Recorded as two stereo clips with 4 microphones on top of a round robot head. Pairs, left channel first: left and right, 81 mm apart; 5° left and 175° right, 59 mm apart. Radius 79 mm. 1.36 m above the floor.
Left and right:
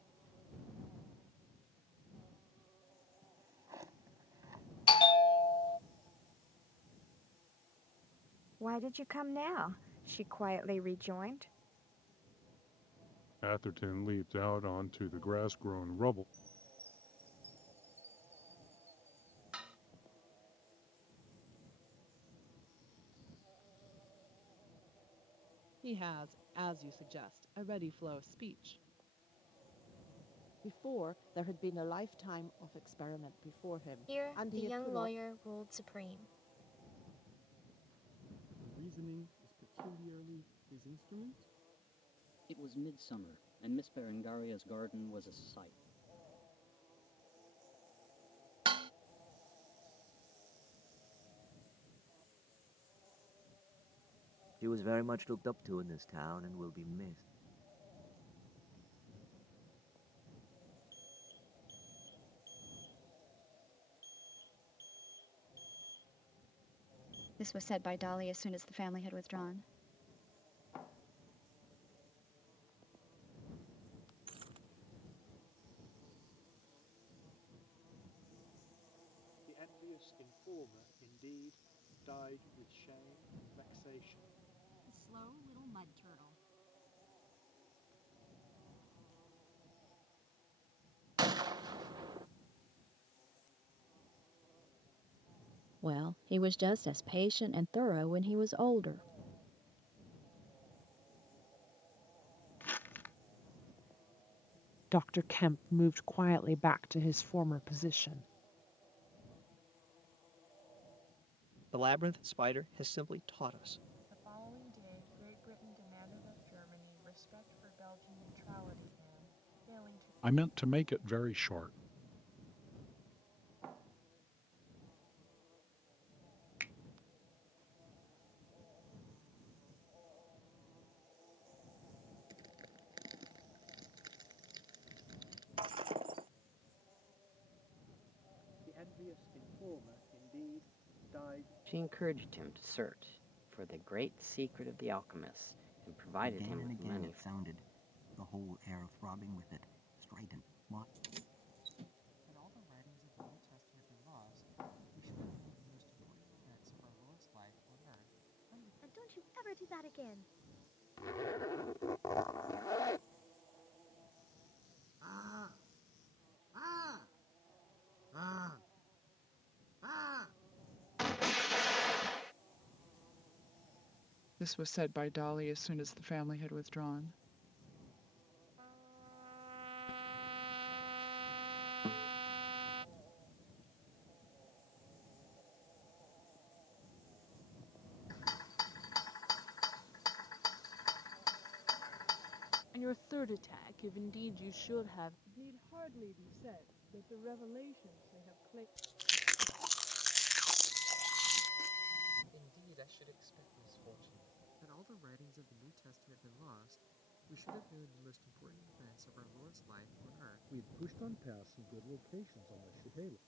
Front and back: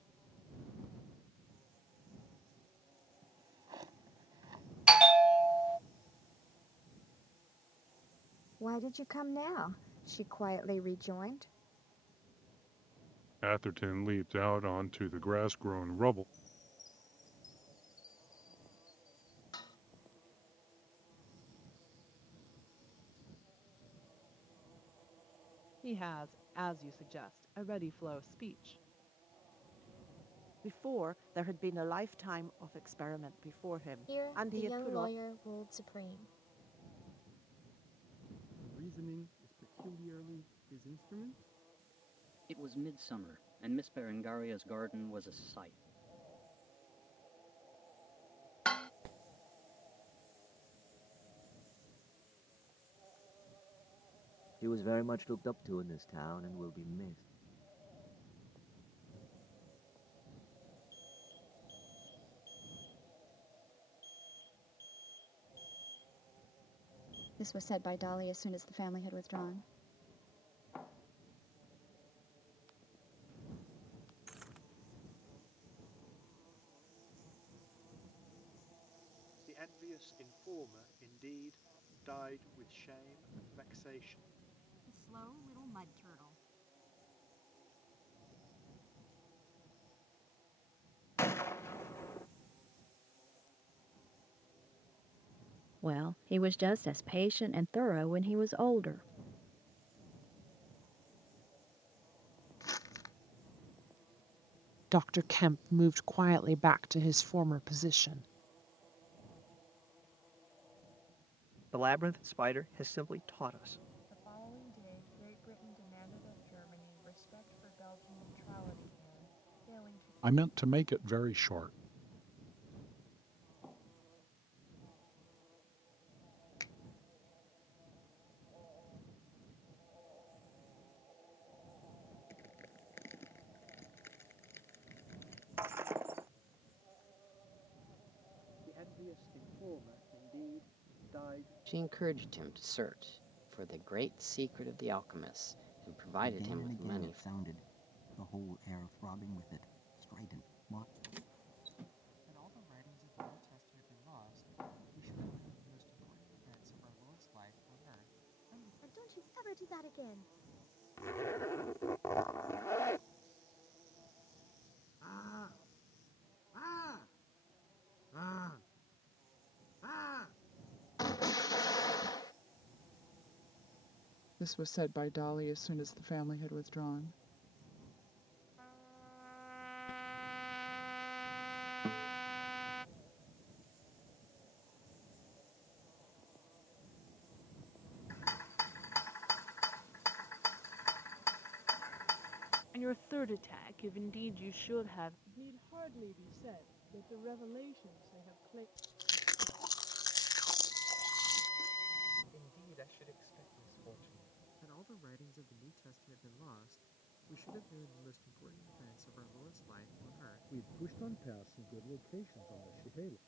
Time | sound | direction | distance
3.2 | a drawer | 150° right | ?
4.9 | a bell | 110° left | ?
8.6 | a woman speaking | 25° right | ?
13.4 | a man speaking | 110° left | ?
16.3 | a chime | 30° right | ?
19.5 | dishes clattering | 15° right | ?
25.8 | a woman speaking | 80° right | ?
30.6 | a woman speaking | 135° left | ?
34.1 | a woman speaking | 5° left | ?
38.6 | a man speaking | 115° right | ?
42.5 | a man speaking | 115° left | ?
48.6 | dishes clattering | 75° right | ?
54.6 | a man speaking | 35° right | ?
60.9 | an alarm | 40° right | ?
67.4 | a woman speaking | 10° left | ?
74.3 | breaking glass | 90° right | ?
79.5 | a man speaking | 90° left | ?
84.9 | a woman speaking | 100° right | ?
91.2 | a gunshot | 50° right | ?
95.8 | a woman speaking | 110° right | ?
102.6 | crumpling | 25° left | ?
104.9 | a woman speaking | 160° left | ?
111.7 | a man speaking | 110° right | ?
114.1 | a woman speaking | 45° right | ?
120.2 | a man speaking | 175° right | ?
126.6 | a finger snap | 20° right | ?
132.3 | crushing | 55° right | ?
135.6 | breaking glass | 115° right | ?
138.7 | a man speaking | 170° right | ?
141.7 | a man speaking | 160° right | ?
146.2 | a man speaking | 30° right | ?
150.9 | keys jangling | 105° right | ?
152.3 | a man speaking | 140° right | ?
158.8 | a woman speaking | 20° left | ?
161.0 | a zipper | 45° left | ?
165.0 | a scream | 45° right | ?
171.0 | an explosion | straight ahead | ?
174.4 | a woman speaking | straight ahead | ?
178.6 | a trumpet | 80° right | ?
181.8 | a guitar | 135° right | ?
188.1 | a rattle | 50° left | ?
192.7 | a woman speaking | 55° left | ?
195.3 | a woman speaking | 150° right | ?
198.8 | chewing | straight ahead | ?
200.7 | a violin | 30° left | ?
202.3 | a man speaking | 55° right | ?
204.6 | a man speaking | 45° right | ?
210.5 | a man speaking | 45° right | ?